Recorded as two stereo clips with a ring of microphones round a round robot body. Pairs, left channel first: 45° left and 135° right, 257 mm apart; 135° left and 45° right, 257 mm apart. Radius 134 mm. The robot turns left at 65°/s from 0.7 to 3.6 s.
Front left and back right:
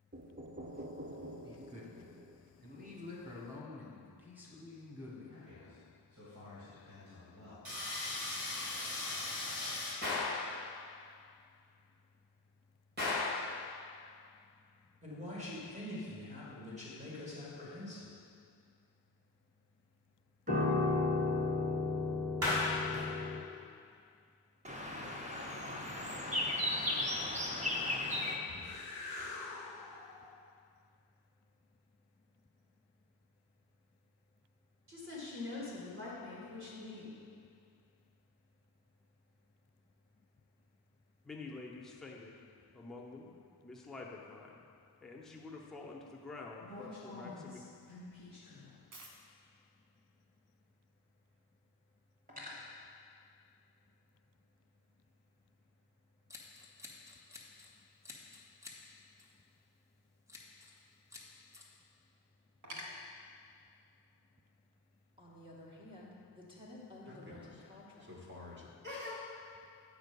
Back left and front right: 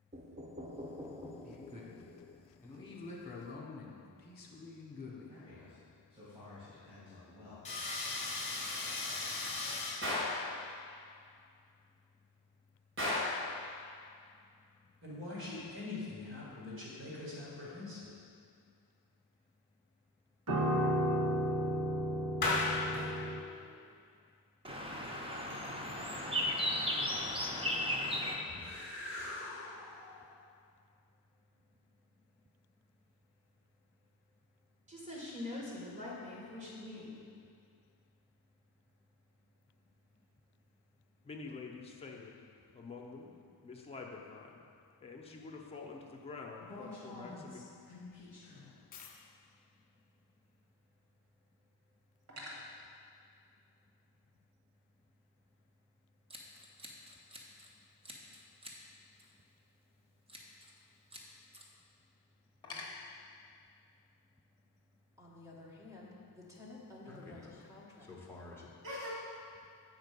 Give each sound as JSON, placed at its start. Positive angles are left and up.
{"t": 0.1, "sound": "knocking", "azimuth_deg": -95, "distance_m": 0.6}
{"t": 1.4, "sound": "a man speaking", "azimuth_deg": -75, "distance_m": 1.4}
{"t": 5.3, "sound": "a man speaking", "azimuth_deg": -115, "distance_m": 2.5}
{"t": 7.7, "sound": "sawing", "azimuth_deg": -160, "distance_m": 2.5}
{"t": 10.0, "sound": "a gunshot", "azimuth_deg": -85, "distance_m": 1.9}
{"t": 15.0, "sound": "a man speaking", "azimuth_deg": -75, "distance_m": 2.0}
{"t": 20.5, "sound": "a piano", "azimuth_deg": -75, "distance_m": 1.0}
{"t": 22.4, "sound": "a door slam", "azimuth_deg": -170, "distance_m": 2.5}
{"t": 24.6, "sound": "a bird", "azimuth_deg": -95, "distance_m": 0.7}
{"t": 28.5, "sound": "a whoosh", "azimuth_deg": -90, "distance_m": 2.0}
{"t": 34.9, "sound": "a woman speaking", "azimuth_deg": -105, "distance_m": 1.8}
{"t": 41.2, "sound": "a man speaking", "azimuth_deg": 130, "distance_m": 0.8}
{"t": 46.6, "sound": "a woman speaking", "azimuth_deg": -145, "distance_m": 3.0}
{"t": 48.9, "sound": "a dropped coin", "azimuth_deg": -165, "distance_m": 0.9}
{"t": 52.3, "sound": "cutlery clinking", "azimuth_deg": -75, "distance_m": 1.3}
{"t": 56.3, "sound": "scissors", "azimuth_deg": -75, "distance_m": 0.9}
{"t": 62.6, "sound": "cutlery clinking", "azimuth_deg": -150, "distance_m": 1.0}
{"t": 65.2, "sound": "a woman speaking", "azimuth_deg": -105, "distance_m": 1.3}
{"t": 67.1, "sound": "a man speaking", "azimuth_deg": -145, "distance_m": 1.2}
{"t": 68.8, "sound": "a gasp", "azimuth_deg": -85, "distance_m": 1.6}